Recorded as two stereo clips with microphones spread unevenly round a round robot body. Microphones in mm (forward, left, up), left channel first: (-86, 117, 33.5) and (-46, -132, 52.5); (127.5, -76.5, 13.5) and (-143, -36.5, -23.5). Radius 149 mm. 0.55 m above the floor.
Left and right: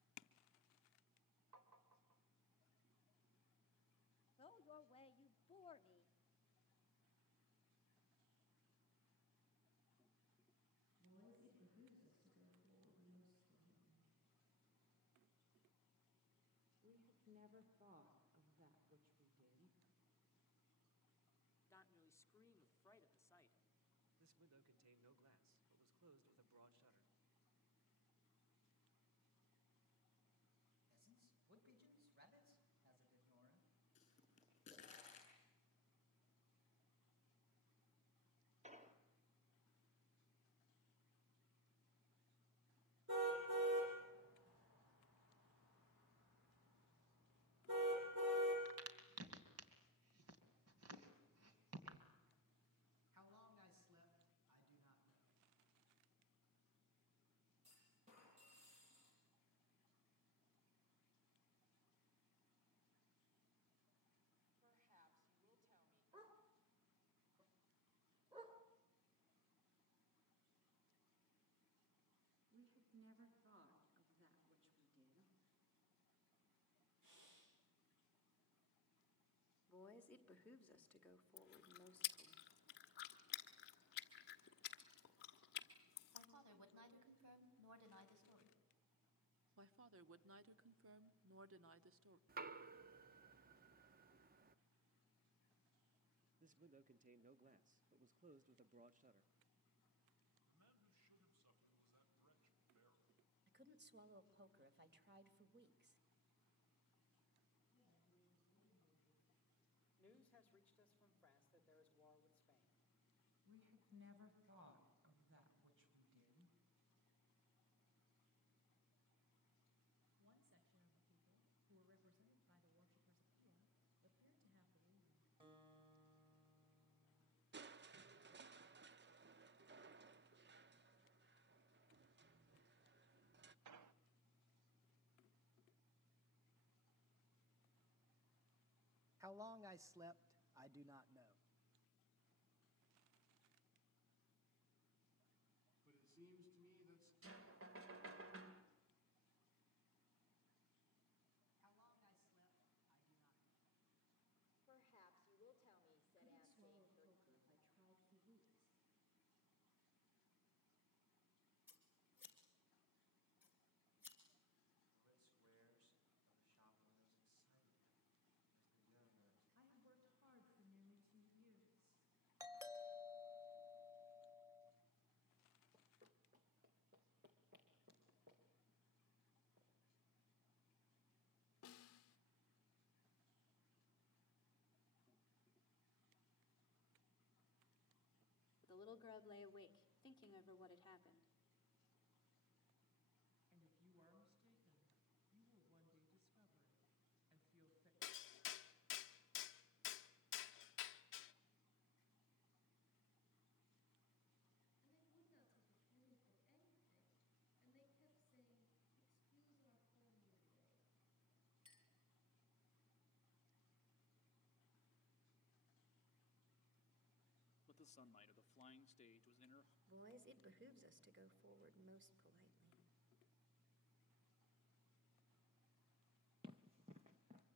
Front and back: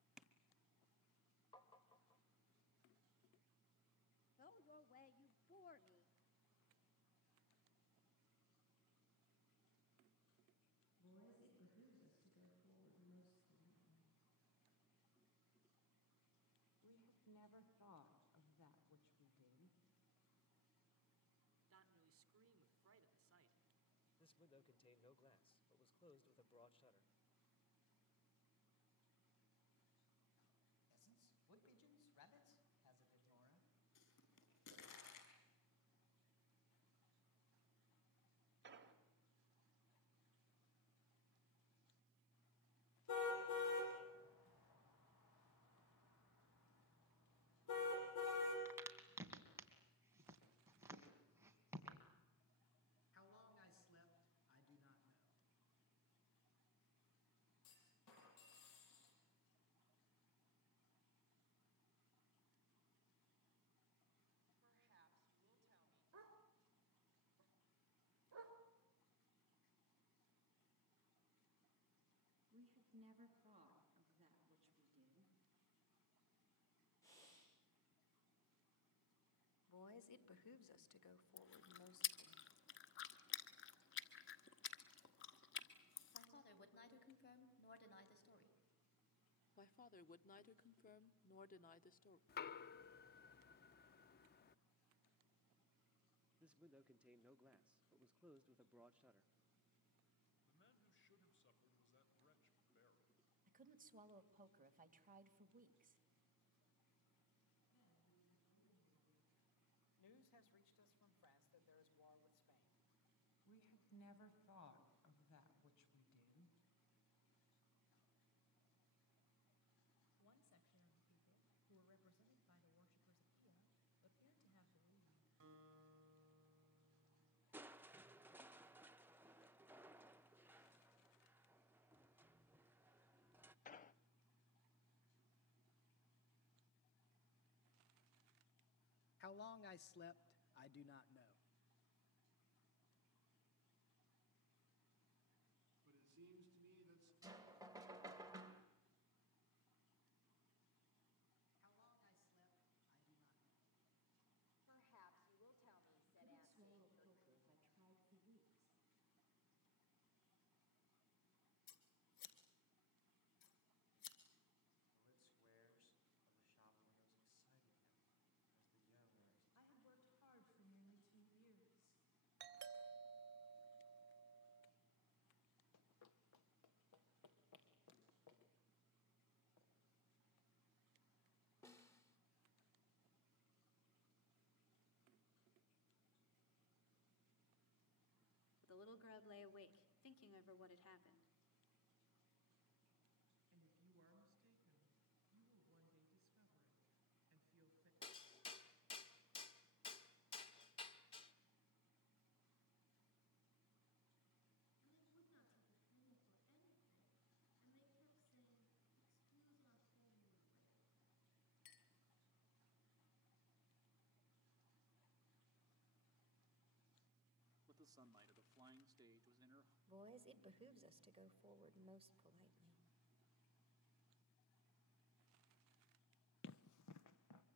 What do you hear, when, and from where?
0.2 s tapping: 85° left, 0.7 m
1.5 s tapping: 85° right, 3 m
4.4 s a woman speaking: 50° left, 1.0 m
11.0 s a woman speaking: 20° right, 8.5 m
16.8 s a woman speaking: 25° right, 2.5 m
21.7 s a man speaking: 175° left, 1.7 m
24.2 s a man speaking: 80° right, 2 m
30.9 s a man speaking: 25° right, 5 m
34.0 s a pop: 30° left, 6 m
38.6 s an explosion: 145° right, 2.5 m
43.1 s a car horn: 25° right, 8 m
48.6 s a crack: 110° right, 3 m
53.1 s a man speaking: 50° right, 6 m
57.6 s a clunk: 15° right, 9 m
64.6 s a woman speaking: 140° right, 5 m
66.1 s a dog barking: 150° right, 3.5 m
72.5 s a woman speaking: 120° right, 8 m
77.0 s breathing: 85° right, 7.5 m
79.7 s a woman speaking: 15° left, 2.0 m
81.4 s chewing: 40° left, 1.2 m
86.1 s a woman speaking: 65° right, 4 m
89.6 s a woman speaking: 70° right, 1.1 m
92.3 s knocking: 50° right, 0.6 m
96.4 s a man speaking: 120° right, 0.8 m
100.5 s a man speaking: 60° right, 3.5 m
103.5 s a woman speaking: 130° right, 2.5 m
107.7 s a woman speaking: 30° left, 8.5 m
110.0 s a man speaking: 15° left, 2.5 m
113.5 s a woman speaking: 30° right, 4 m
120.2 s a woman speaking: 35° right, 2.5 m
125.4 s a guitar: 150° right, 4 m
127.5 s crushing: 115° right, 0.8 m
133.7 s an explosion: 65° right, 0.6 m
139.2 s a man speaking: 10° right, 0.6 m
145.8 s a man speaking: 140° right, 5.5 m
147.2 s knocking: 115° right, 2.5 m
151.6 s a man speaking: 55° right, 6 m
154.7 s a woman speaking: 30° left, 2 m
156.1 s a woman speaking: 110° right, 8.5 m
161.7 s scissors: 5° left, 2.5 m
164.9 s a man speaking: 40° right, 4.5 m
169.6 s a woman speaking: 25° right, 4 m
172.4 s a doorbell: 160° right, 3 m
175.7 s running footsteps: 5° right, 0.9 m; by 179.7 s 25° right, 6 m
181.6 s a snare drum: 75° left, 0.9 m
188.6 s a woman speaking: 30° left, 1.8 m
193.5 s a woman speaking: 150° right, 7.5 m
198.0 s hammering: 70° left, 0.8 m
204.8 s a woman speaking: 35° left, 6 m
211.7 s a clink: 5° right, 2.5 m
217.7 s a man speaking: 120° left, 0.9 m
219.9 s a woman speaking: 125° right, 2.5 m
226.4 s running footsteps: 15° right, 0.7 m